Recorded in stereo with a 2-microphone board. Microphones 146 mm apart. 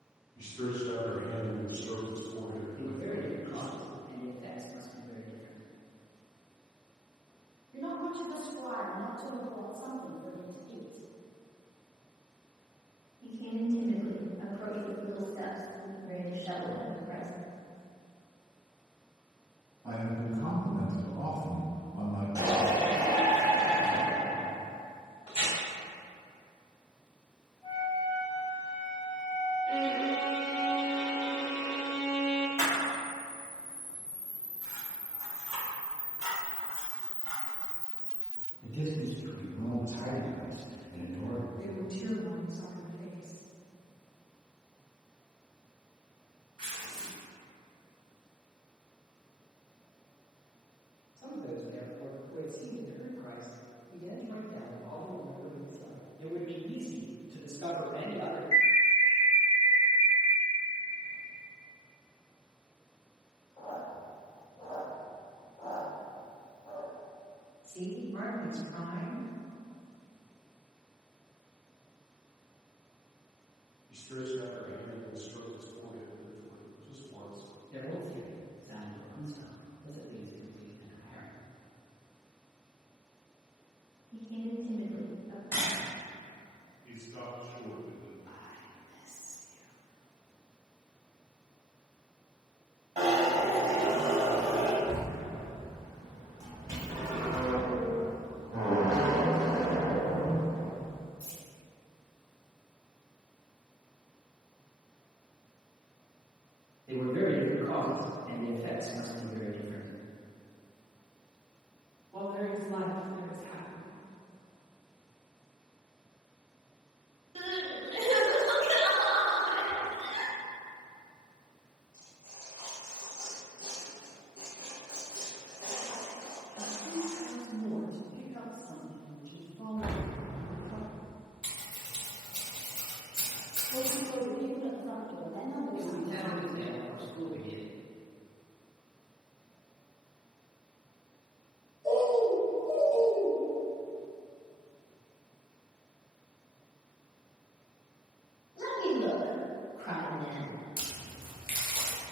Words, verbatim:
He stretched out her hand and stroked his forehead. They were very different. And the effects must be very different. You're not much of a squire, not till you want something for him to eat. He came in timidly, approached with little steps, and carried a shovel and a present. I have been complimented often on my The distance between Rome tired us and adored. There were tear marks on her face. Some of those, therefore, who had seen and heard Christ, began to write down all the word of his life. It would be easy to discover many others. See, Martin's crying. He stretched out her hand and stroked his forehead just once. Their old theory, sounded unsound, was at least complete and apparent. He came in timidly. He stopped short and I miss you. They were very different causes, and the effects must be very different. While there is life, there is happiness. More to pick up something which is falling from the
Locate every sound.
0.3 s a man speaking: 25° left (ahead or behind), 1.6 m; by 3.8 s 10° right (ahead or behind), 1.7 m
2.8 s a man speaking: 40° left (ahead or behind), 1.6 m
7.7 s a woman speaking: 40° right (ahead or behind), 1.3 m
13.2 s a woman speaking: 25° right (ahead or behind), 0.9 m
19.8 s a man speaking: 25° right (ahead or behind), 1.3 m
22.4 s a shout: 30° right (ahead or behind), 1.4 m
25.3 s tearing paper: 40° left (ahead or behind), 1.5 m
27.6 s a flute: 60° left (ahead or behind), 1.8 m
29.7 s a violin: 5° left (ahead or behind), 0.5 m
32.6 s a camera shutter: 20° left (ahead or behind), 1.0 m
38.6 s a man speaking: 20° left (ahead or behind), 2.0 m
41.5 s a woman speaking: 5° left (ahead or behind), 1.1 m
46.6 s tearing paper: 30° left (ahead or behind), 1.8 m
51.2 s a man speaking: 30° left (ahead or behind), 1.2 m
56.2 s a man speaking: 25° right (ahead or behind), 1.1 m
58.5 s an alarm: 25° left (ahead or behind), 1.5 m
63.6 s a squeak: 40° left (ahead or behind), 0.9 m
67.6 s a woman speaking: 45° left (ahead or behind), 1.8 m
73.9 s a man speaking: 5° left (ahead or behind), 1.7 m
77.7 s a man speaking: 20° left (ahead or behind), 1.8 m
84.1 s a woman speaking: 30° right (ahead or behind), 1.2 m
85.5 s a camera shutter: 15° left (ahead or behind), 1.5 m
86.8 s a man speaking: 15° left (ahead or behind), 1.5 m
88.3 s whispering: 20° right (ahead or behind), 1.0 m
93.0 s a zipper: 50° right (ahead or behind), 0.5 m
94.8 s a door slam: 25° right (ahead or behind), 1.2 m
101.2 s a dropped coin: 40° left (ahead or behind), 0.7 m
106.9 s a man speaking: 15° right (ahead or behind), 1.1 m
112.1 s a woman speaking: 5° left (ahead or behind), 1.1 m
117.3 s crying: 45° right (ahead or behind), 0.5 m
121.9 s tearing paper: 30° left (ahead or behind), 0.8 m
126.5 s a woman speaking: 30° left (ahead or behind), 1.1 m
129.8 s a door slam: 10° right (ahead or behind), 0.7 m
131.4 s scissors: 10° left (ahead or behind), 1.7 m
133.7 s a woman speaking: 25° left (ahead or behind), 1.9 m
135.7 s a man speaking: 25° right (ahead or behind), 1.5 m
141.8 s a bird: centre (ahead or behind), 1.8 m
148.6 s a woman speaking: 30° left (ahead or behind), 1.4 m
150.8 s a crack: 75° left (ahead or behind), 0.6 m